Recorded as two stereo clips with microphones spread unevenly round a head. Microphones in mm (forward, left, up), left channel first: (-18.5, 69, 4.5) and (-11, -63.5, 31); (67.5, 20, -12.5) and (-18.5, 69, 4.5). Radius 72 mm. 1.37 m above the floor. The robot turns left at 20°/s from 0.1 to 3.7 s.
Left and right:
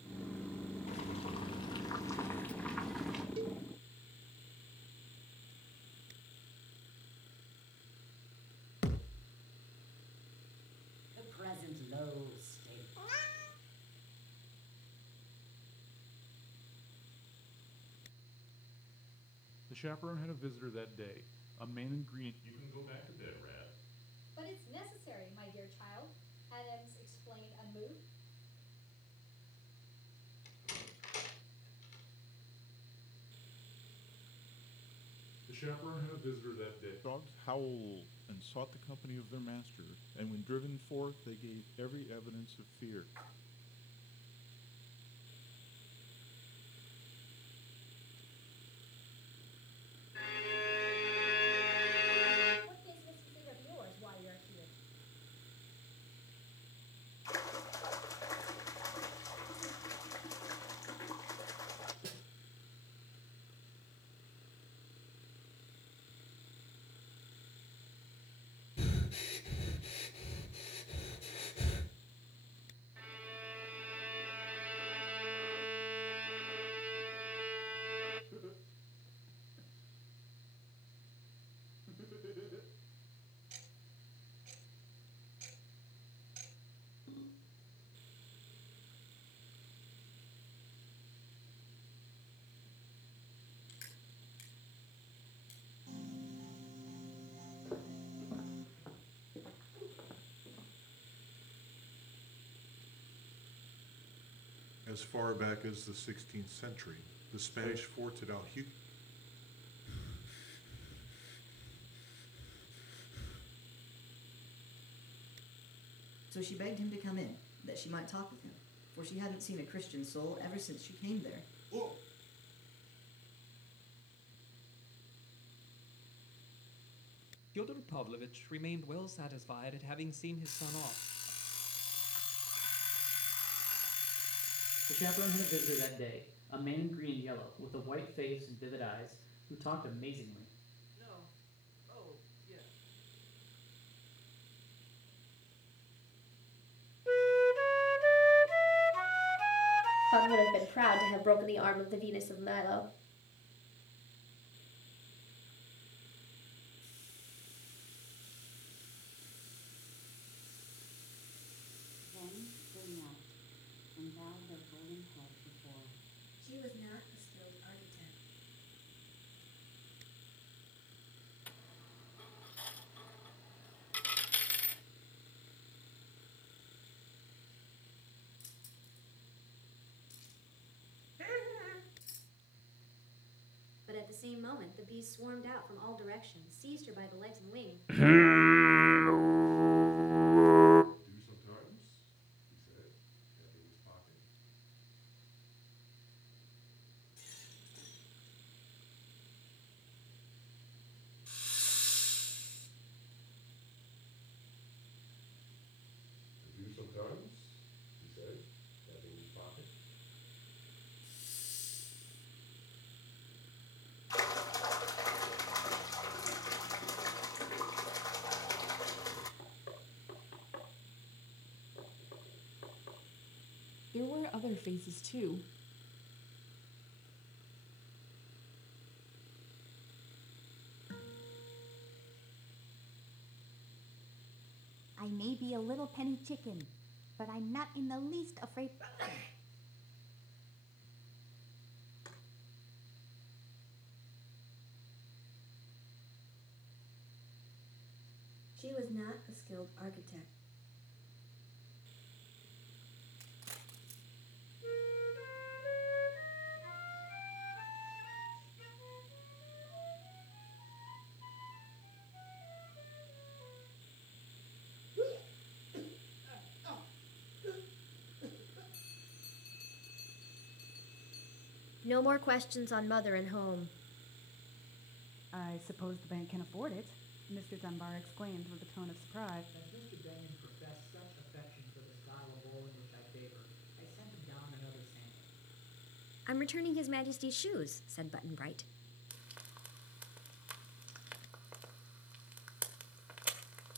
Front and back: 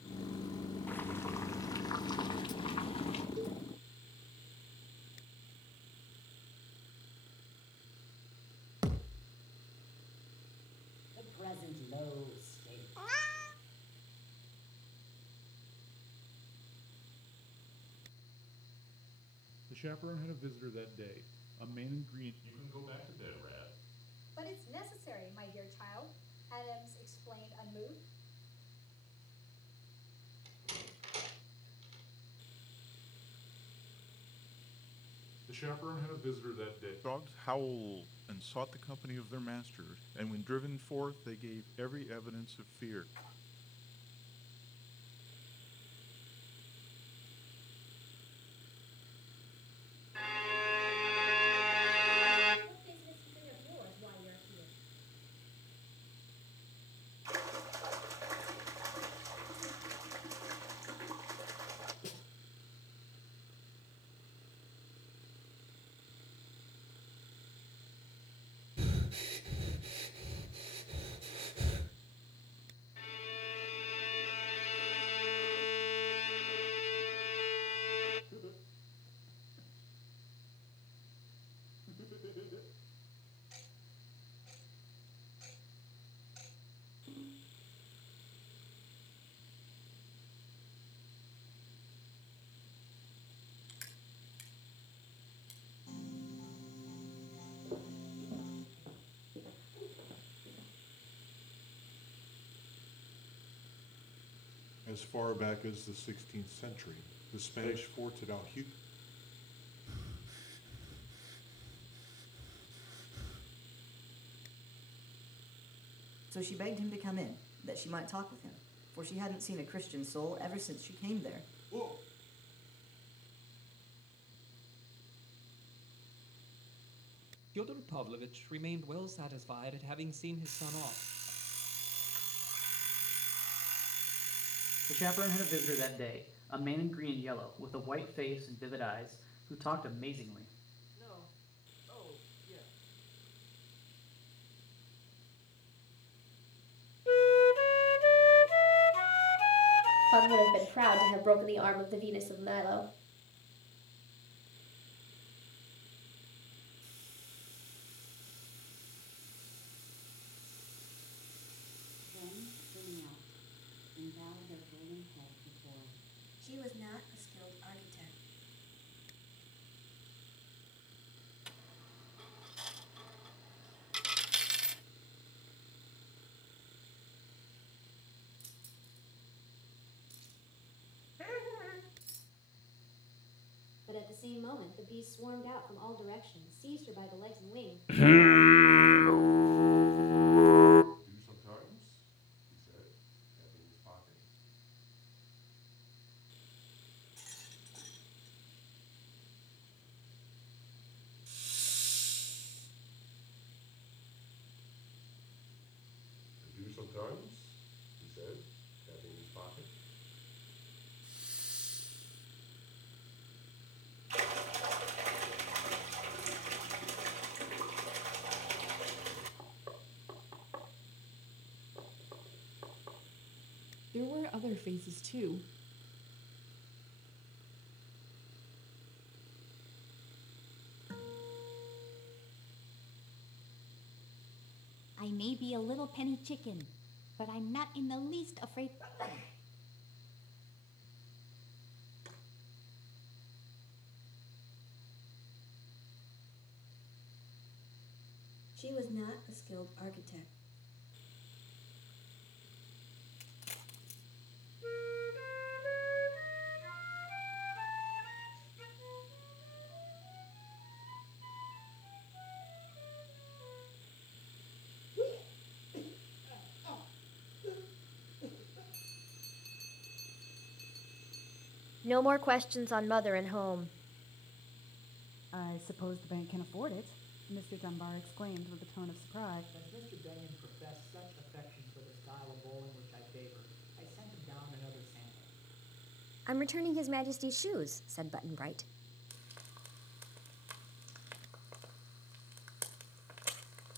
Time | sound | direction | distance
0.9 | boiling | 45° left | 1.6 m
3.4 | a cowbell | 145° right | 0.5 m
8.8 | a thud | 105° left | 2.5 m
11.2 | a man speaking | 80° right | 4.5 m
13.0 | a cat meowing | 70° left | 1.2 m
19.7 | a man speaking | straight behind | 0.6 m
22.4 | a man speaking | 120° left | 6 m
24.4 | a woman speaking | 30° left | 6 m
30.4 | a door slam | 130° left | 4 m
35.5 | a man speaking | 60° left | 3.5 m
37.0 | a man speaking | 55° left | 0.5 m
43.1 | a splash | 10° right | 6 m
50.1 | a violin | 65° left | 4 m
52.7 | a woman speaking | 160° left | 5.5 m
57.2 | a splash | 165° left | 0.9 m
62.0 | a snare drum | 55° right | 4 m
68.8 | breathing | 145° left | 1.7 m
73.0 | a violin | 10° right | 0.5 m
78.3 | laughter | straight ahead | 3 m
83.5 | ticking | 120° right | 6.5 m
87.1 | a ringtone | 115° left | 8 m
93.7 | crushing | 65° left | 7.5 m
95.9 | a piano | 60° right | 2.5 m
97.7 | footsteps | 175° right | 3 m
99.7 | a whoosh | 30° right | 3.5 m
104.9 | a man speaking | 65° right | 1.8 m
107.6 | hammering | 30° right | 4 m
109.9 | breathing | 95° left | 2.5 m
116.3 | a man speaking | 80° left | 1.9 m
121.7 | a shout | 130° right | 3 m
127.5 | a man speaking | 125° left | 1.1 m
130.4 | an alarm clock | 150° left | 1.6 m
134.9 | a man speaking | 50° left | 2 m
140.9 | a woman speaking | 110° right | 4 m
147.1 | a flute | straight ahead | 0.5 m
150.1 | a woman speaking | 135° left | 3 m
156.8 | frying | 95° left | 9.5 m
162.0 | a woman speaking | 155° left | 3 m
166.4 | a woman speaking | 60° left | 10 m
171.5 | a dropped coin | 175° right | 0.6 m
178.4 | keys jangling | 125° left | 5 m
181.2 | laughter | 115° right | 3.5 m
183.9 | a woman speaking | 95° right | 4 m
187.9 | singing | 10° right | 0.6 m
190.9 | a man speaking | 90° left | 8.5 m
197.2 | a rattle | 60° left | 5 m
201.3 | a hiss | 175° left | 3 m
206.4 | a man speaking | 65° left | 4.5 m
211.0 | a hiss | 65° left | 1.2 m
214.1 | a splash | 160° left | 1.5 m
219.4 | knocking | 100° left | 4.5 m
223.9 | a woman speaking | 140° left | 1.0 m
230.9 | a guitar | 90° left | 3.5 m
235.0 | a man speaking | 10° right | 0.9 m
238.8 | a sneeze | 105° right | 1.9 m
242.1 | chopping | 155° left | 6 m
248.6 | a woman speaking | 5° right | 6.5 m
253.2 | a crack | 20° right | 7 m
254.6 | a flute | 55° left | 6.5 m
258.8 | a flute | 140° left | 8 m
265.0 | a shout | 60° right | 3 m
268.7 | a bell | 60° left | 4 m
271.8 | a woman speaking | 75° left | 0.7 m
275.3 | a woman speaking | 10° left | 0.8 m
279.5 | a man speaking | 85° left | 3.5 m
286.3 | a woman speaking | 90° left | 0.6 m
289.1 | frying | 155° right | 1.4 m